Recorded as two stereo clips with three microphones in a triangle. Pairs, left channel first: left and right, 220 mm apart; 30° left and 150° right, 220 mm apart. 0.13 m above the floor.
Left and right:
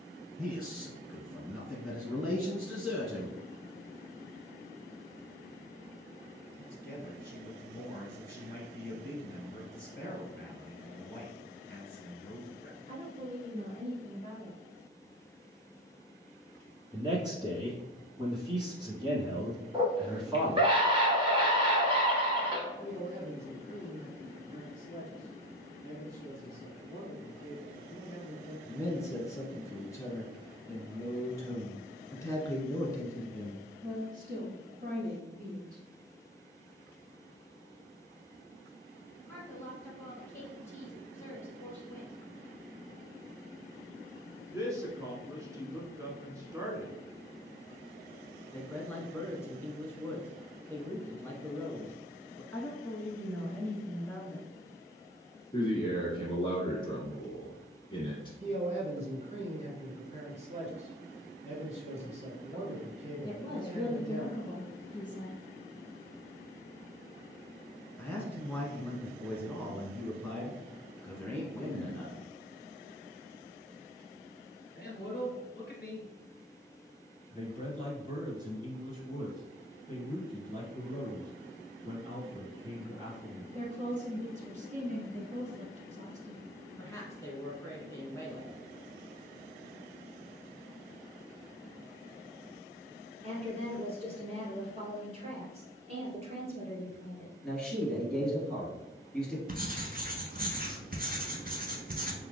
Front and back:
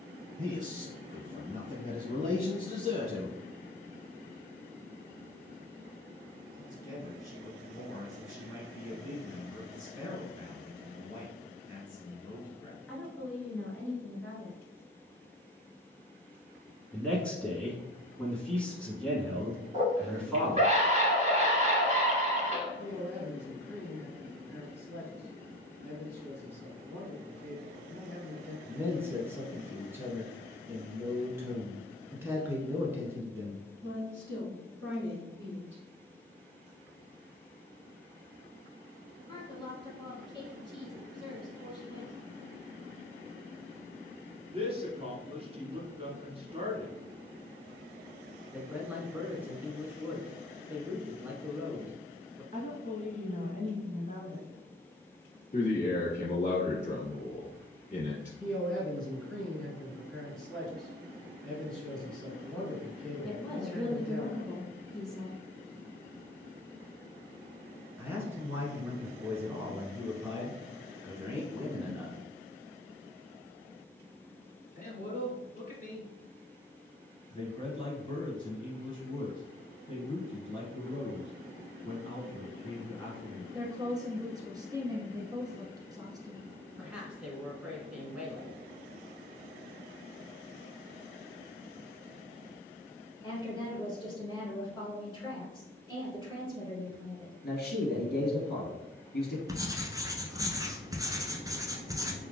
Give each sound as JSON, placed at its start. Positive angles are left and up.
{"t": 0.4, "sound": "a man speaking", "azimuth_deg": -165, "distance_m": 1.8}
{"t": 6.5, "sound": "a man speaking", "azimuth_deg": 95, "distance_m": 1.9}
{"t": 12.9, "sound": "a woman speaking", "azimuth_deg": -55, "distance_m": 1.7}
{"t": 16.9, "sound": "a man speaking", "azimuth_deg": -50, "distance_m": 1.2}
{"t": 19.7, "sound": "a scream", "azimuth_deg": -135, "distance_m": 1.4}
{"t": 22.8, "sound": "a man speaking", "azimuth_deg": 100, "distance_m": 1.9}
{"t": 28.6, "sound": "a man speaking", "azimuth_deg": 145, "distance_m": 1.2}
{"t": 33.8, "sound": "a woman speaking", "azimuth_deg": -135, "distance_m": 2.0}
{"t": 39.3, "sound": "a woman speaking", "azimuth_deg": 30, "distance_m": 1.3}
{"t": 44.5, "sound": "a man speaking", "azimuth_deg": -145, "distance_m": 1.1}
{"t": 48.5, "sound": "a man speaking", "azimuth_deg": 145, "distance_m": 1.1}
{"t": 52.5, "sound": "a woman speaking", "azimuth_deg": 15, "distance_m": 1.2}
{"t": 55.5, "sound": "a man speaking", "azimuth_deg": 40, "distance_m": 1.5}
{"t": 58.4, "sound": "a man speaking", "azimuth_deg": -55, "distance_m": 2.0}
{"t": 63.2, "sound": "a woman speaking", "azimuth_deg": 115, "distance_m": 1.5}
{"t": 68.0, "sound": "a man speaking", "azimuth_deg": 155, "distance_m": 1.3}
{"t": 74.8, "sound": "a man speaking", "azimuth_deg": 70, "distance_m": 1.8}
{"t": 77.3, "sound": "a man speaking", "azimuth_deg": -30, "distance_m": 1.6}
{"t": 83.5, "sound": "a woman speaking", "azimuth_deg": -90, "distance_m": 1.2}
{"t": 86.8, "sound": "a woman speaking", "azimuth_deg": 135, "distance_m": 1.5}
{"t": 93.2, "sound": "a woman speaking", "azimuth_deg": -40, "distance_m": 1.4}
{"t": 97.4, "sound": "a man speaking", "azimuth_deg": 5, "distance_m": 1.7}
{"t": 99.5, "sound": "writing", "azimuth_deg": -85, "distance_m": 0.7}